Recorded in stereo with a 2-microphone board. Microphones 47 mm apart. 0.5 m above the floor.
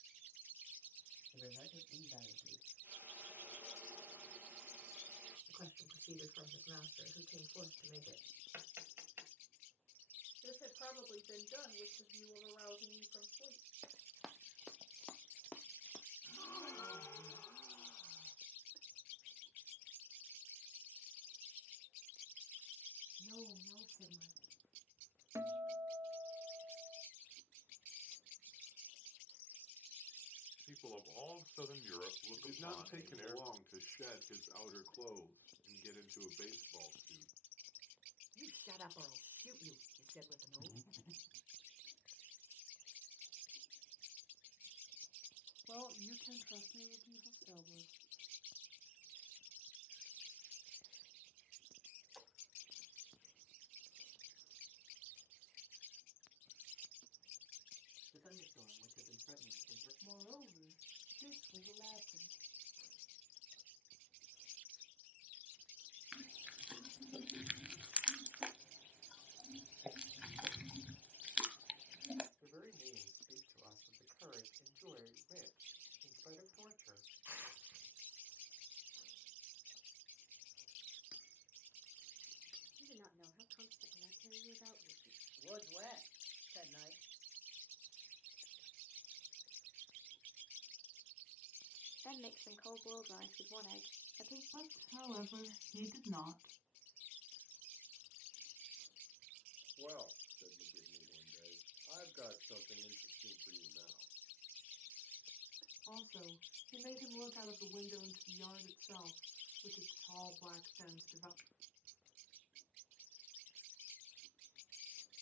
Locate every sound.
1.3 s a man speaking: 60° right (ahead or behind), 3.5 m
2.8 s a hiss: 30° right (ahead or behind), 4 m
5.5 s a woman speaking: 60° right (ahead or behind), 4 m
8.5 s tapping: 45° right (ahead or behind), 1.6 m
10.4 s a woman speaking: 65° left (ahead or behind), 2 m
13.8 s running footsteps: 20° right (ahead or behind), 1.0 m; by 16.1 s 50° left (ahead or behind), 0.7 m
16.2 s a gasp: 75° left (ahead or behind), 3.5 m
23.2 s a woman speaking: 65° right (ahead or behind), 3.5 m
25.4 s a guitar: 85° right, 0.9 m
30.7 s a man speaking: 25° left (ahead or behind), 1.5 m
32.4 s a man speaking: 40° left (ahead or behind), 1.7 m
38.4 s a woman speaking: 35° right (ahead or behind), 1.5 m
40.6 s breathing: 70° left (ahead or behind), 1.4 m
45.7 s a woman speaking: 20° left (ahead or behind), 1.2 m
52.1 s a splash: centre (ahead or behind), 0.8 m
58.1 s a man speaking: 15° right (ahead or behind), 4.5 m
60.0 s a woman speaking: 15° right (ahead or behind), 4 m
66.1 s crushing: 20° right (ahead or behind), 1.0 m
72.4 s a man speaking: 60° right (ahead or behind), 2.5 m
77.2 s tearing paper: 40° right (ahead or behind), 4.5 m
81.1 s a dropped coin: 20° right (ahead or behind), 0.9 m
82.8 s a woman speaking: 50° right (ahead or behind), 1.2 m
85.4 s a man speaking: 50° right (ahead or behind), 2.5 m
92.0 s a woman speaking: 40° left (ahead or behind), 1.0 m
94.5 s a woman speaking: 60° right (ahead or behind), 1.9 m
99.8 s a man speaking: 60° right (ahead or behind), 1.3 m
105.9 s a woman speaking: 55° left (ahead or behind), 3.5 m
111.4 s a finger snap: 5° right (ahead or behind), 2.5 m